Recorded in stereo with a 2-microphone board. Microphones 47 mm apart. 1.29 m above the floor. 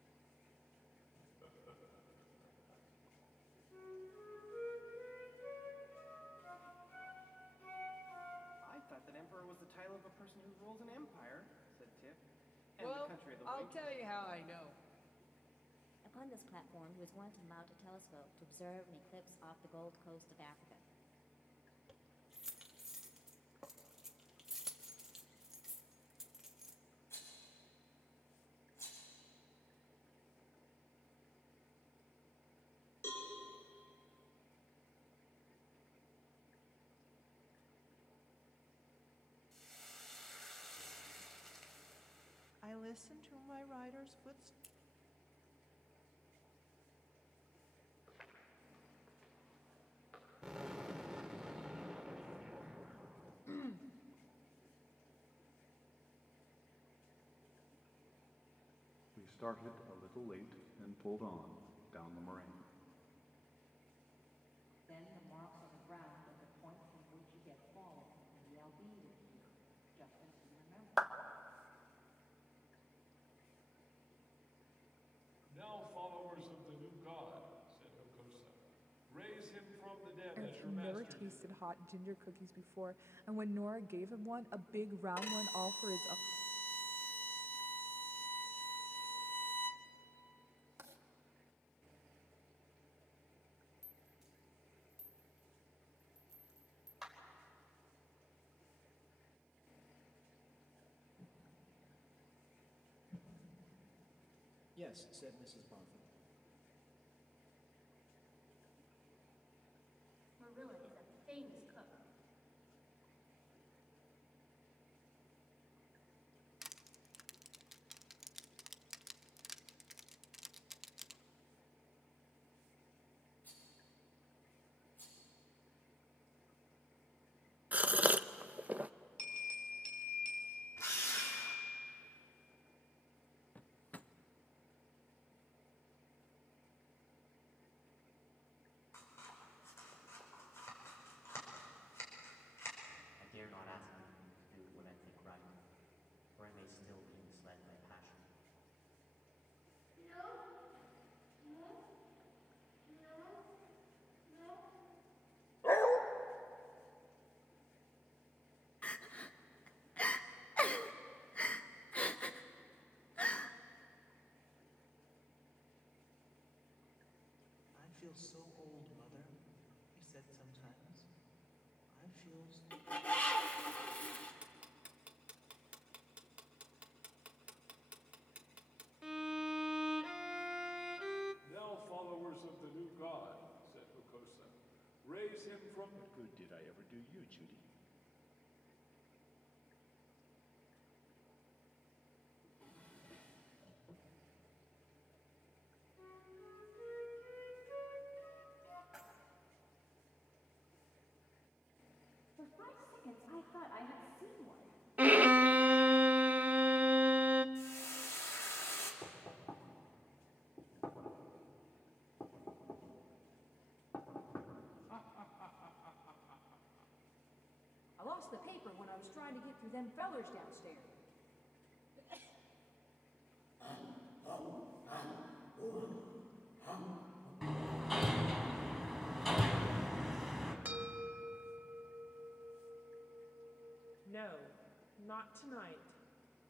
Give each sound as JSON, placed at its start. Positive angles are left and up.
{"t": 1.1, "sound": "laughter", "side_deg": 80, "distance_m": 7.0}
{"t": 3.7, "sound": "a flute", "side_deg": 45, "distance_m": 7.0}
{"t": 8.6, "sound": "a man speaking", "side_deg": 35, "distance_m": 2.0}
{"t": 12.8, "sound": "a woman speaking", "side_deg": 25, "distance_m": 1.1}
{"t": 16.0, "sound": "a woman speaking", "side_deg": 35, "distance_m": 1.2}
{"t": 21.9, "sound": "keys jangling", "side_deg": -5, "distance_m": 1.7}
{"t": 27.1, "sound": "a rattle", "side_deg": 75, "distance_m": 6.5}
{"t": 33.0, "sound": "a cowbell", "side_deg": 60, "distance_m": 8.0}
{"t": 39.5, "sound": "frying", "side_deg": 10, "distance_m": 2.0}
{"t": 42.6, "sound": "a woman speaking", "side_deg": -10, "distance_m": 0.9}
{"t": 44.6, "sound": "scissors", "side_deg": 0, "distance_m": 1.7}
{"t": 48.1, "sound": "footsteps", "side_deg": 5, "distance_m": 7.0}
{"t": 50.4, "sound": "an explosion", "side_deg": -5, "distance_m": 3.0}
{"t": 53.5, "sound": "throat clearing", "side_deg": 65, "distance_m": 0.8}
{"t": 59.2, "sound": "a man speaking", "side_deg": 20, "distance_m": 1.3}
{"t": 64.9, "sound": "a woman speaking", "side_deg": 35, "distance_m": 3.0}
{"t": 71.0, "sound": "a clap", "side_deg": -5, "distance_m": 1.2}
{"t": 75.5, "sound": "a man speaking", "side_deg": -15, "distance_m": 4.0}
{"t": 80.4, "sound": "a woman speaking", "side_deg": -70, "distance_m": 0.6}
{"t": 85.2, "sound": "a violin", "side_deg": 55, "distance_m": 1.1}
{"t": 90.8, "sound": "writing", "side_deg": -80, "distance_m": 1.6}
{"t": 93.8, "sound": "a rattle", "side_deg": -10, "distance_m": 3.0}
{"t": 97.0, "sound": "a clap", "side_deg": -5, "distance_m": 4.0}
{"t": 101.2, "sound": "a whoosh", "side_deg": 45, "distance_m": 8.0}
{"t": 104.8, "sound": "a man speaking", "side_deg": 5, "distance_m": 2.0}
{"t": 110.4, "sound": "a woman speaking", "side_deg": -10, "distance_m": 4.5}
{"t": 116.6, "sound": "crushing", "side_deg": -10, "distance_m": 0.6}
{"t": 123.4, "sound": "a rattle", "side_deg": 45, "distance_m": 7.5}
{"t": 127.7, "sound": "a gasp", "side_deg": -35, "distance_m": 0.6}
{"t": 129.2, "sound": "a bell", "side_deg": 20, "distance_m": 5.0}
{"t": 130.8, "sound": "a drill", "side_deg": 75, "distance_m": 3.0}
{"t": 133.6, "sound": "a drawer", "side_deg": 35, "distance_m": 0.5}
{"t": 138.9, "sound": "scissors", "side_deg": 75, "distance_m": 5.0}
{"t": 143.2, "sound": "a man speaking", "side_deg": 70, "distance_m": 6.0}
{"t": 150.0, "sound": "a child speaking", "side_deg": 30, "distance_m": 8.0}
{"t": 155.6, "sound": "a dog barking", "side_deg": 65, "distance_m": 1.8}
{"t": 158.8, "sound": "crying", "side_deg": 30, "distance_m": 0.9}
{"t": 167.7, "sound": "a woman speaking", "side_deg": 25, "distance_m": 3.0}
{"t": 172.7, "sound": "a bird", "side_deg": 35, "distance_m": 2.0}
{"t": 174.4, "sound": "ticking", "side_deg": -30, "distance_m": 1.7}
{"t": 179.0, "sound": "a violin", "side_deg": -10, "distance_m": 0.7}
{"t": 181.4, "sound": "a man speaking", "side_deg": 85, "distance_m": 3.5}
{"t": 186.0, "sound": "a man speaking", "side_deg": 30, "distance_m": 1.4}
{"t": 192.4, "sound": "a drawer", "side_deg": 35, "distance_m": 3.0}
{"t": 196.0, "sound": "a flute", "side_deg": 50, "distance_m": 3.0}
{"t": 198.9, "sound": "keys jangling", "side_deg": -5, "distance_m": 5.0}
{"t": 202.4, "sound": "a woman speaking", "side_deg": 85, "distance_m": 3.0}
{"t": 205.0, "sound": "a violin", "side_deg": -40, "distance_m": 0.7}
{"t": 207.6, "sound": "frying", "side_deg": 75, "distance_m": 3.0}
{"t": 209.0, "sound": "knocking", "side_deg": 65, "distance_m": 3.0}
{"t": 214.9, "sound": "laughter", "side_deg": 40, "distance_m": 1.6}
{"t": 218.0, "sound": "a woman speaking", "side_deg": 75, "distance_m": 2.0}
{"t": 222.0, "sound": "a sneeze", "side_deg": -60, "distance_m": 3.0}
{"t": 223.6, "sound": "a shout", "side_deg": 55, "distance_m": 7.0}
{"t": 227.4, "sound": "hammering", "side_deg": 5, "distance_m": 3.0}
{"t": 230.7, "sound": "a bell", "side_deg": -45, "distance_m": 1.2}
{"t": 234.1, "sound": "a woman speaking", "side_deg": 55, "distance_m": 1.3}